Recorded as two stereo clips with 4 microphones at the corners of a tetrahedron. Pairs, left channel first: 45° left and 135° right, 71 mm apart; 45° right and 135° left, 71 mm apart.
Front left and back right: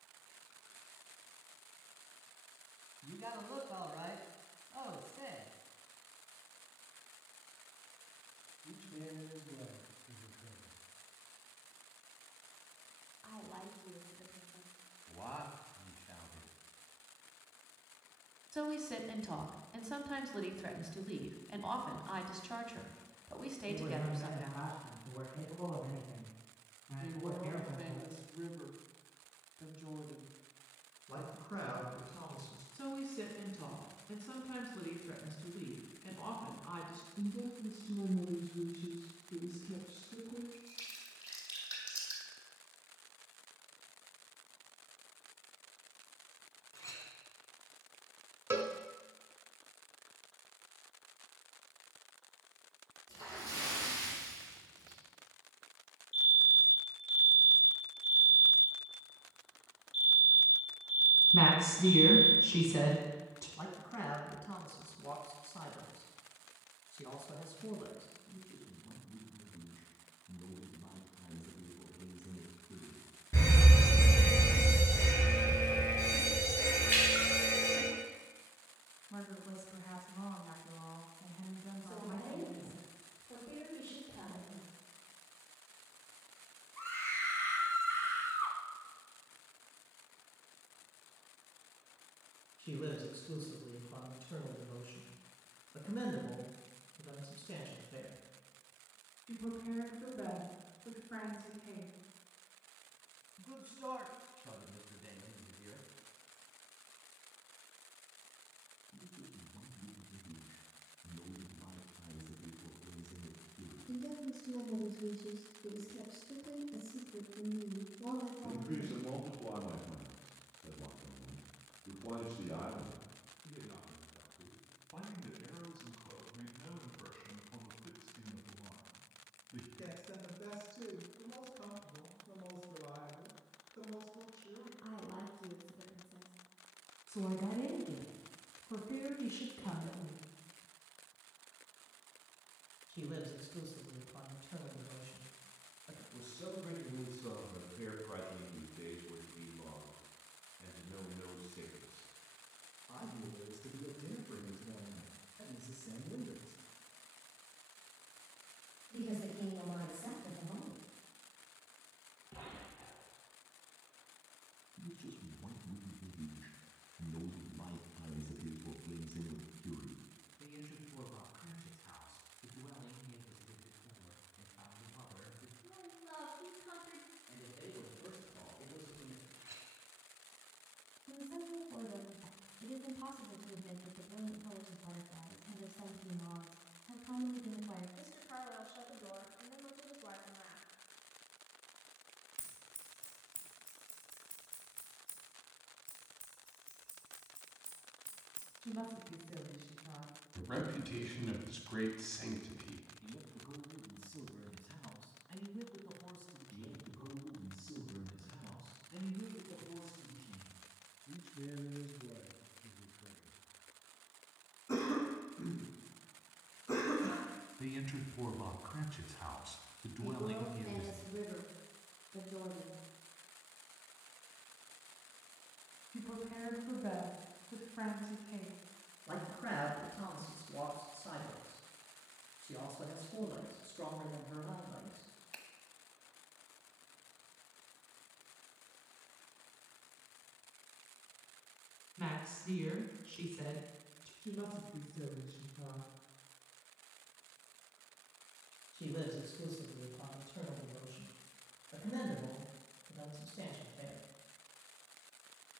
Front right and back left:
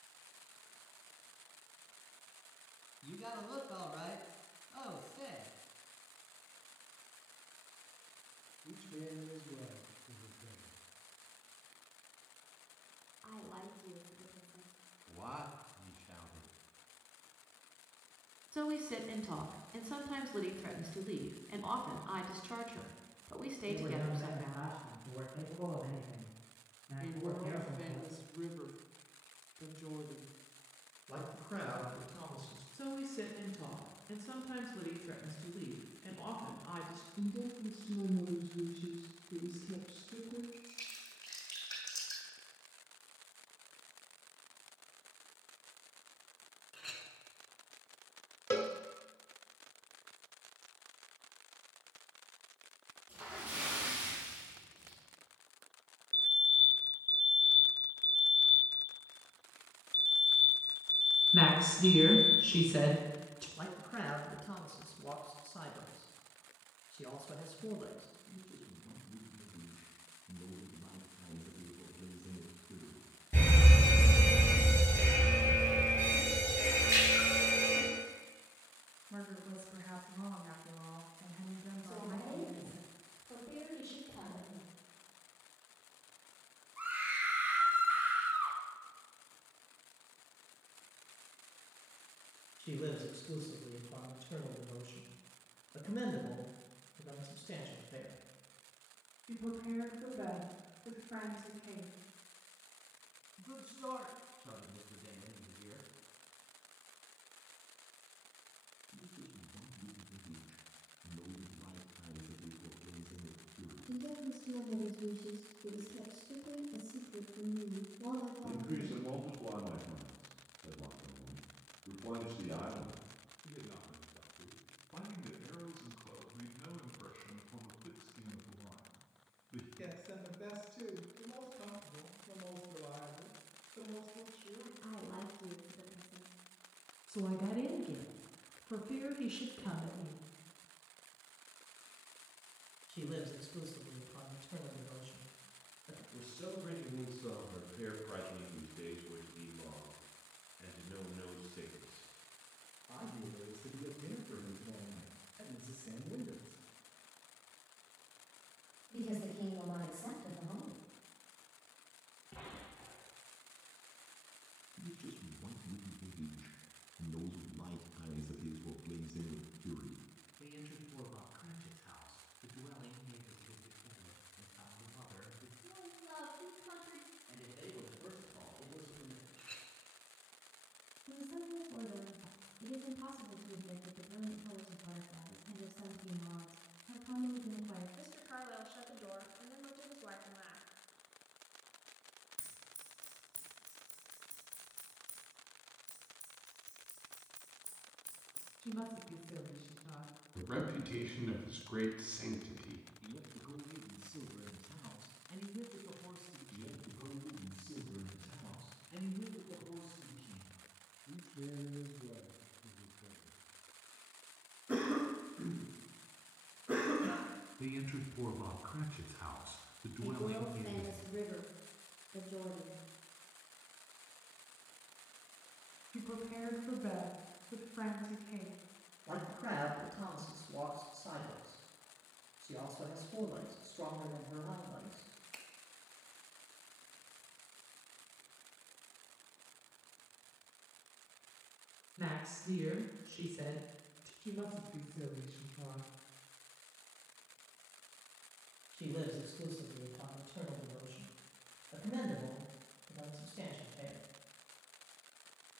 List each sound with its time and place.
3.0 s a man speaking: 135° right, 1.2 m
8.6 s a man speaking: 105° right, 1.1 m
13.2 s a woman speaking: 160° left, 1.1 m
15.1 s a man speaking: 60° left, 1.2 m
18.5 s a woman speaking: 160° left, 1.0 m
23.7 s a man speaking: 105° left, 2 m
27.0 s a woman speaking: 140° right, 1.0 m
31.1 s a man speaking: 40° left, 2.5 m
32.7 s a woman speaking: 15° right, 2.0 m
37.2 s a woman speaking: 10° left, 2 m
40.5 s a crack: 60° right, 2.5 m
46.7 s a clink: 40° left, 1.1 m
48.5 s a cowbell: 85° right, 0.9 m
53.1 s a splash: 65° left, 4 m
56.1 s a fire alarm: 35° right, 3 m
61.3 s a woman speaking: 30° left, 1.6 m
63.6 s a man speaking: 10° left, 1.4 m
68.3 s a man speaking: 20° left, 2 m
73.3 s a fire alarm: 5° left, 4.5 m
76.9 s a splash: 105° left, 3 m
79.1 s a woman speaking: 75° left, 1.6 m
81.8 s a woman speaking: straight ahead, 4 m
86.8 s a scream: 85° left, 2 m
92.6 s a man speaking: 10° right, 2 m
99.3 s a woman speaking: 105° left, 3 m
103.4 s a man speaking: 175° right, 1.5 m
108.9 s a man speaking: 70° left, 1.7 m
113.9 s a woman speaking: 130° left, 3.5 m
118.4 s a man speaking: 95° left, 3 m
123.4 s a man speaking: 5° left, 1.8 m
124.9 s a man speaking: 10° right, 1.5 m
129.8 s a woman speaking: 35° left, 3 m
134.8 s a woman speaking: 5° left, 1.7 m
137.1 s a woman speaking: 55° left, 1.4 m
142.9 s a man speaking: 135° right, 1.3 m
146.1 s a man speaking: 10° left, 1.9 m
152.9 s a man speaking: 75° left, 2 m
158.9 s a woman speaking: 5° left, 4 m
162.3 s a gunshot: 5° right, 3 m
164.8 s a man speaking: 15° left, 1.1 m
170.4 s a man speaking: 20° left, 2 m
175.6 s a woman speaking: 135° left, 3 m
177.3 s a man speaking: 60° left, 3.5 m
179.4 s a clink: 110° right, 0.9 m
181.1 s a woman speaking: 155° left, 1.7 m
188.0 s a woman speaking: 50° left, 1.6 m
192.4 s scissors: 130° left, 2 m
198.6 s a woman speaking: 90° right, 1.6 m
200.3 s a man speaking: 115° left, 1.6 m
203.0 s a man speaking: 75° left, 1.1 m
206.5 s a man speaking: 20° left, 3.5 m
211.1 s a man speaking: 140° left, 2.5 m
214.7 s a cough: 70° left, 1.5 m
217.6 s a man speaking: 135° left, 1.1 m
220.0 s a woman speaking: 5° left, 2 m
225.9 s a woman speaking: 5° left, 1.6 m
229.1 s a man speaking: 100° left, 2.5 m
235.3 s a finger snap: 15° left, 0.8 m
242.0 s a woman speaking: 120° left, 2.5 m
244.2 s a woman speaking: 35° left, 2.5 m
248.7 s a man speaking: 80° left, 4 m